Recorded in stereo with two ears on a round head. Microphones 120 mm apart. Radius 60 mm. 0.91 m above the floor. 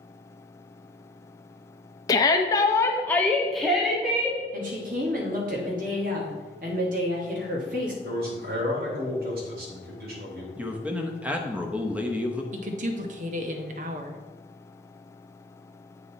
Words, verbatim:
ten dollars? Are you kidding me? And she came and looked at Medea, and Medea hid her face. There was an ironical justice and conditional guilt. You have been an admirable lady of the... He could duplicate it in an hour.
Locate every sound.
2.1 s a shout: 25° left (ahead or behind), 1.0 m; by 4.4 s 10° right (ahead or behind), 1.5 m
4.5 s a woman speaking: 70° right (ahead or behind), 1.6 m
8.0 s a man speaking: 80° right, 2.5 m
10.6 s a man speaking: 10° right (ahead or behind), 0.8 m
12.5 s a woman speaking: 60° right (ahead or behind), 0.9 m